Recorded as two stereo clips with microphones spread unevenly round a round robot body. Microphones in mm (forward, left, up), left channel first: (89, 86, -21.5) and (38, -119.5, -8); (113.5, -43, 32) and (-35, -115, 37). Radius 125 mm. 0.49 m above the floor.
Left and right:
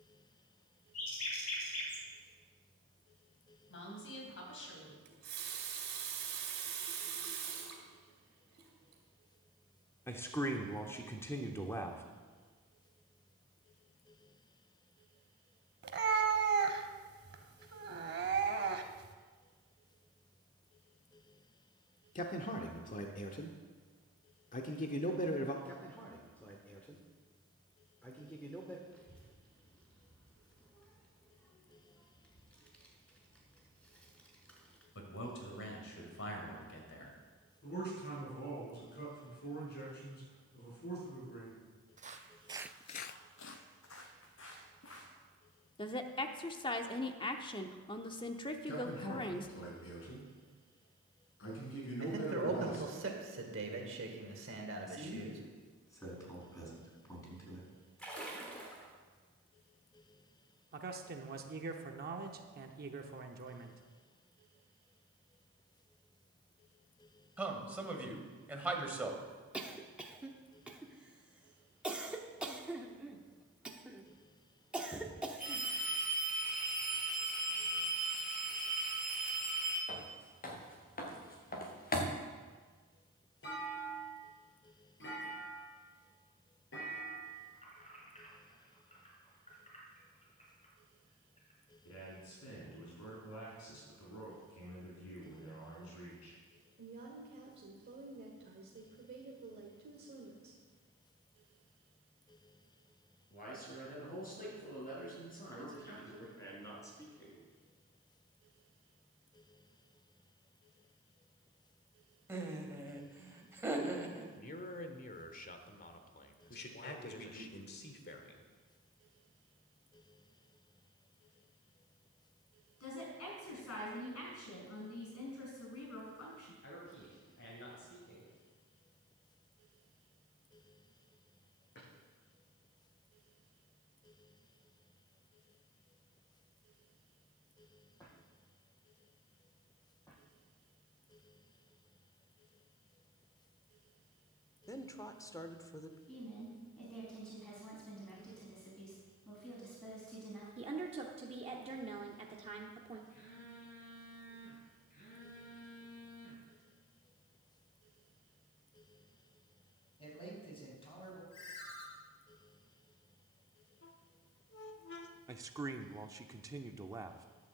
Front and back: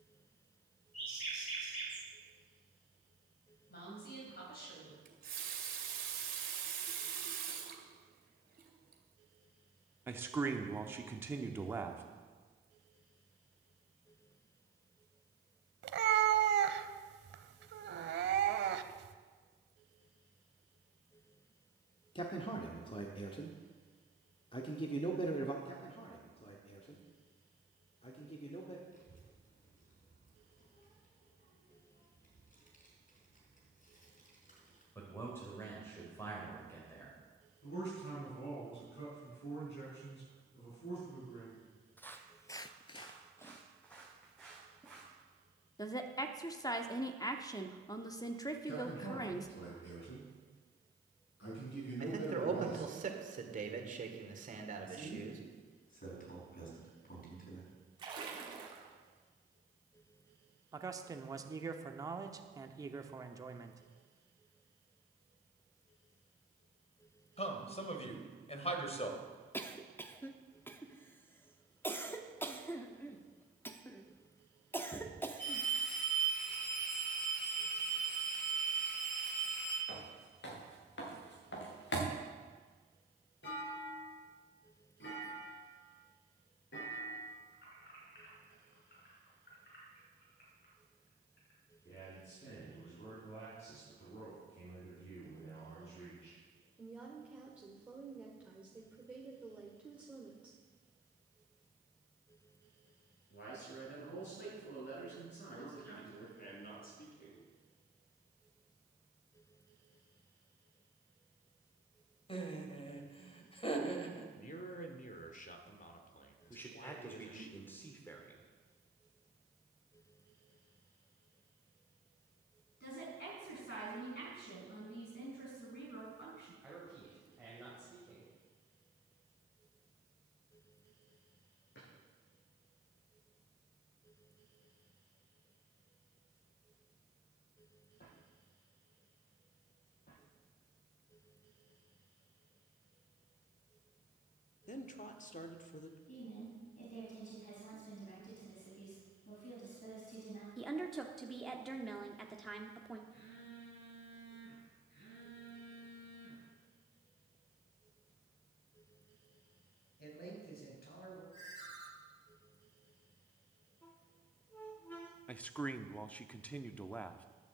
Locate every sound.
0.9 s a bird: 85° left, 4.5 m
3.7 s a woman speaking: 60° left, 3.5 m
5.0 s a running tap: 135° right, 2.5 m
10.1 s a man speaking: 140° left, 0.8 m
15.8 s a cat meowing: 150° right, 0.7 m
22.1 s a man speaking: 65° left, 0.8 m
25.6 s a man speaking: straight ahead, 1.4 m
28.9 s a child speaking: 10° right, 4.5 m
35.0 s a man speaking: 105° left, 2.5 m
37.6 s a man speaking: 40° left, 6 m
42.0 s footsteps: 55° right, 1.5 m; by 45.1 s 115° left, 3.5 m
45.8 s a woman speaking: 60° left, 0.7 m
48.7 s a man speaking: 60° left, 5 m
52.0 s a man speaking: 130° right, 1.9 m
54.9 s a man speaking: straight ahead, 5 m
58.0 s a splash: 155° left, 1.6 m
60.7 s a man speaking: 95° right, 0.9 m
67.4 s a man speaking: 20° right, 2.0 m
69.5 s a cough: 15° right, 0.8 m
75.4 s a phone ringing: 25° left, 6 m
79.9 s footsteps: 25° left, 4.5 m; by 82.1 s 30° left, 3.5 m
83.4 s a clunk: 45° left, 6 m
87.5 s keys jangling: 20° left, 4.5 m
91.8 s a man speaking: 90° left, 4 m
96.8 s a woman speaking: 75° right, 1.7 m
103.3 s a man speaking: 30° left, 6.5 m
105.5 s a man speaking: straight ahead, 5 m
112.3 s laughter: 25° right, 2.5 m
114.4 s a man speaking: 45° left, 1.2 m
116.5 s a man speaking: 100° left, 1.2 m
122.8 s a woman speaking: 70° left, 6 m
126.6 s a man speaking: 120° left, 2.5 m
131.8 s a drawer: 45° left, 6.5 m
138.0 s a drawer: 5° left, 4.5 m
144.7 s a woman speaking: 10° left, 1.0 m
146.1 s a woman speaking: 10° right, 4 m
150.6 s a woman speaking: 60° right, 1.0 m
153.1 s a phone buzzing: 25° left, 4.5 m
160.0 s a man speaking: 15° left, 4.5 m
161.3 s a ringtone: 95° left, 4 m
163.8 s a squeak: 105° left, 0.8 m
165.3 s a man speaking: 40° right, 0.7 m